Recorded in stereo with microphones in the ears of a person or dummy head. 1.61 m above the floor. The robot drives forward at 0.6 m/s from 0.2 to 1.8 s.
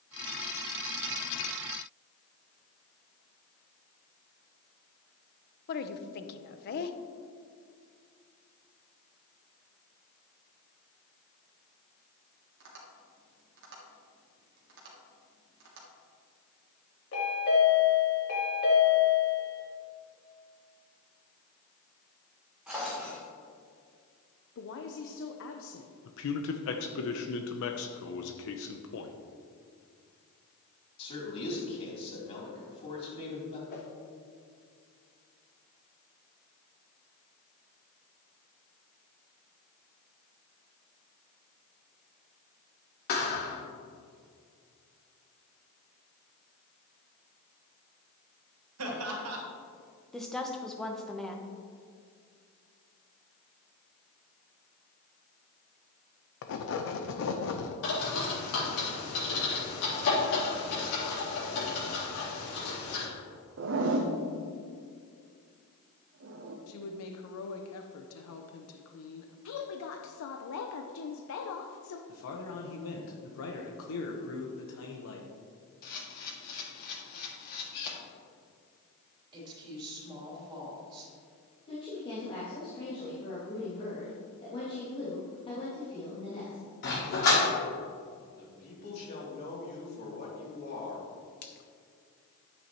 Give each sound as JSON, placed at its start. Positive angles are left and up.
{"t": 5.7, "sound": "a woman speaking", "side_deg": 55, "distance_m": 0.8}
{"t": 12.6, "sound": "tapping", "side_deg": -50, "distance_m": 1.5}
{"t": 17.1, "sound": "a chime", "side_deg": 65, "distance_m": 3.0}
{"t": 22.7, "sound": "a drawer", "side_deg": -10, "distance_m": 2.0}
{"t": 24.6, "sound": "a woman speaking", "side_deg": 75, "distance_m": 0.8}
{"t": 26.1, "sound": "a man speaking", "side_deg": 70, "distance_m": 0.8}
{"t": 31.0, "sound": "a man speaking", "side_deg": 35, "distance_m": 3.5}
{"t": 33.7, "sound": "a whoosh", "side_deg": 35, "distance_m": 1.0}
{"t": 43.1, "sound": "a thud", "side_deg": 50, "distance_m": 1.7}
{"t": 48.8, "sound": "laughter", "side_deg": -75, "distance_m": 2.0}
{"t": 50.1, "sound": "a woman speaking", "side_deg": 0, "distance_m": 0.9}
{"t": 56.4, "sound": "writing", "side_deg": 55, "distance_m": 0.8}
{"t": 57.8, "sound": "a bird", "side_deg": 80, "distance_m": 3.5}
{"t": 63.6, "sound": "a zipper", "side_deg": -50, "distance_m": 0.6}
{"t": 66.7, "sound": "a woman speaking", "side_deg": 85, "distance_m": 0.9}
{"t": 69.5, "sound": "a woman speaking", "side_deg": 70, "distance_m": 0.6}
{"t": 72.1, "sound": "a man speaking", "side_deg": 75, "distance_m": 1.1}
{"t": 75.8, "sound": "a camera shutter", "side_deg": 50, "distance_m": 1.9}
{"t": 79.3, "sound": "a woman speaking", "side_deg": -25, "distance_m": 3.5}
{"t": 81.7, "sound": "a woman speaking", "side_deg": 30, "distance_m": 2.5}
{"t": 86.8, "sound": "a dog barking", "side_deg": 50, "distance_m": 1.6}
{"t": 88.4, "sound": "a man speaking", "side_deg": 55, "distance_m": 3.0}
{"t": 91.4, "sound": "a splash", "side_deg": 50, "distance_m": 0.9}